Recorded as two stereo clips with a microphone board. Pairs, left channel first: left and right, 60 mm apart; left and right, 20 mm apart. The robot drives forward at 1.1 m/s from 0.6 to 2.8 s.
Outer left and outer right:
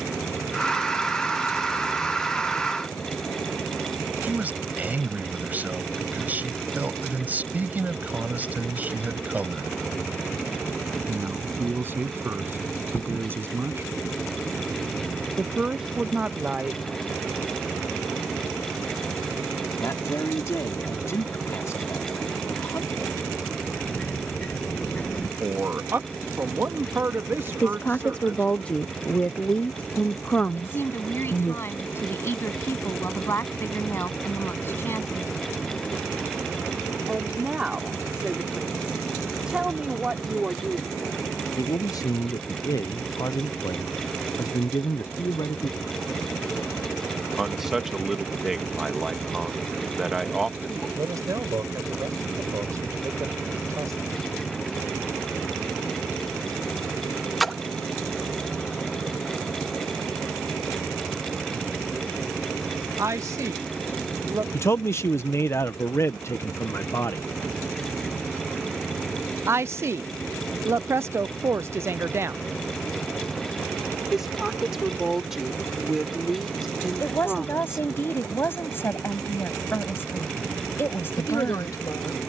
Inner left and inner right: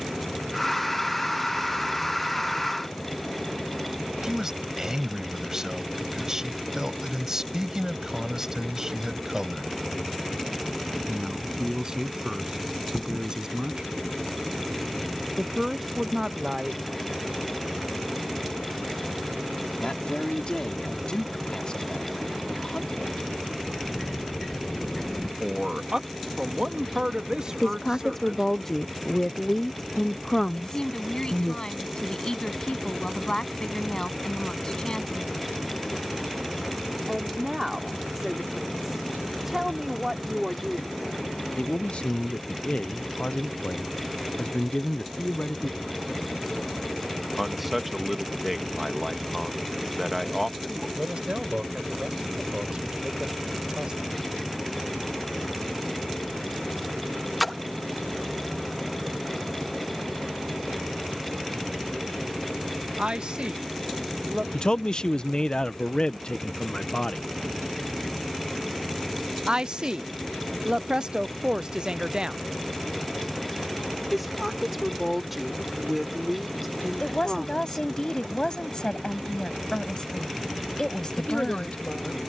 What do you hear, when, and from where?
4.2 s a man speaking: 25° right (ahead or behind)
11.1 s a man speaking: 35° right (ahead or behind)
12.9 s a thud: 30° left (ahead or behind)
15.4 s a woman speaking: 20° right (ahead or behind)
19.8 s a man speaking: 50° left (ahead or behind)
23.6 s a sliding door: 20° left (ahead or behind)
25.4 s a man speaking: 40° right (ahead or behind)
27.6 s a woman speaking: 20° left (ahead or behind)
30.6 s a woman speaking: 40° left (ahead or behind)
37.1 s a woman speaking: 15° right (ahead or behind)
41.6 s a man speaking: 75° left (ahead or behind)
47.4 s a man speaking: 5° right (ahead or behind)
51.0 s a man speaking: 60° right (ahead or behind)
57.4 s a splash: centre (ahead or behind)
63.0 s a woman speaking: 55° right (ahead or behind)
64.5 s a man speaking: 45° left (ahead or behind)
69.5 s a woman speaking: 45° right (ahead or behind)
74.1 s a woman speaking: 5° right (ahead or behind)
77.0 s a woman speaking: 35° left (ahead or behind)
81.2 s a woman speaking: 65° left (ahead or behind)